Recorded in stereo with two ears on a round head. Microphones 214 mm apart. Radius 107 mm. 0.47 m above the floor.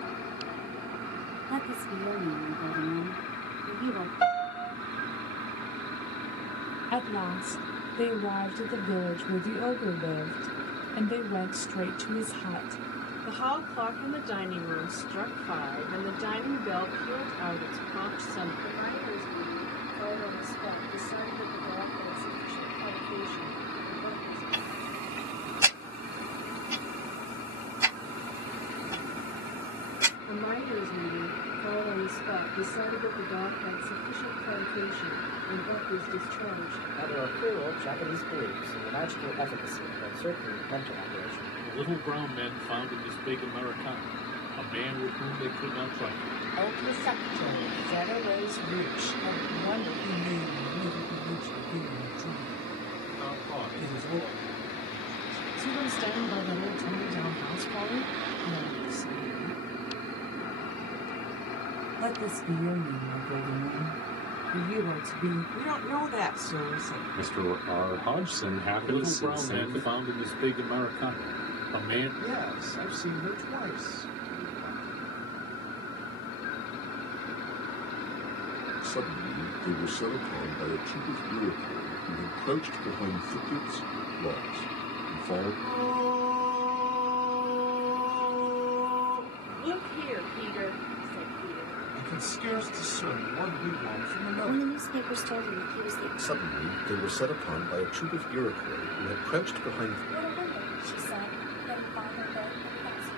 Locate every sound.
1.5 s a woman speaking: 20° right (ahead or behind), 0.8 m
4.2 s a piano: 20° left (ahead or behind), 1.3 m
6.9 s a woman speaking: 30° left (ahead or behind), 0.9 m
13.3 s a woman speaking: centre (ahead or behind), 1.1 m
18.6 s a woman speaking: 40° left (ahead or behind), 1.3 m
24.5 s ticking: 10° right (ahead or behind), 0.5 m
30.3 s a woman speaking: 35° left (ahead or behind), 1.0 m
37.0 s a man speaking: 20° left (ahead or behind), 1.1 m
41.6 s a man speaking: 5° right (ahead or behind), 0.7 m
46.6 s a woman speaking: 50° left (ahead or behind), 2.0 m
50.0 s a man speaking: 45° right (ahead or behind), 1.1 m
53.2 s a man speaking: 15° left (ahead or behind), 2.0 m
55.6 s a woman speaking: 20° left (ahead or behind), 0.7 m
62.0 s a woman speaking: 35° right (ahead or behind), 1.5 m
65.5 s a woman speaking: centre (ahead or behind), 1.4 m
67.2 s a man speaking: 20° right (ahead or behind), 0.7 m
68.8 s a man speaking: 20° right (ahead or behind), 0.8 m
72.2 s a man speaking: 20° right (ahead or behind), 0.7 m
78.8 s a man speaking: 25° left (ahead or behind), 0.9 m
85.6 s singing: 70° left (ahead or behind), 1.6 m
89.6 s a woman speaking: 5° right (ahead or behind), 0.9 m
92.0 s a man speaking: 55° left (ahead or behind), 2.5 m
94.4 s a woman speaking: 25° right (ahead or behind), 1.0 m
96.2 s a man speaking: centre (ahead or behind), 0.9 m
100.1 s a woman speaking: 55° left (ahead or behind), 2 m